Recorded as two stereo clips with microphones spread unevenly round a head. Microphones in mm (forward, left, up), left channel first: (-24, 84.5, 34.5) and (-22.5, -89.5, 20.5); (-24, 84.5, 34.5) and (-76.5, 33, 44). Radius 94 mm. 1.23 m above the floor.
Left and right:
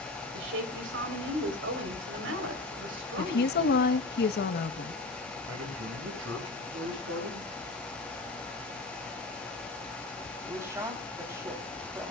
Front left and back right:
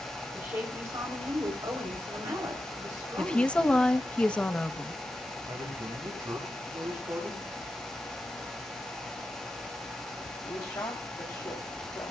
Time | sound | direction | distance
0.3 | a woman speaking | 70° right | 4.5 m
3.2 | a woman speaking | 120° left | 1.4 m
5.5 | a man speaking | 70° right | 8.5 m
10.4 | a woman speaking | 15° right | 4 m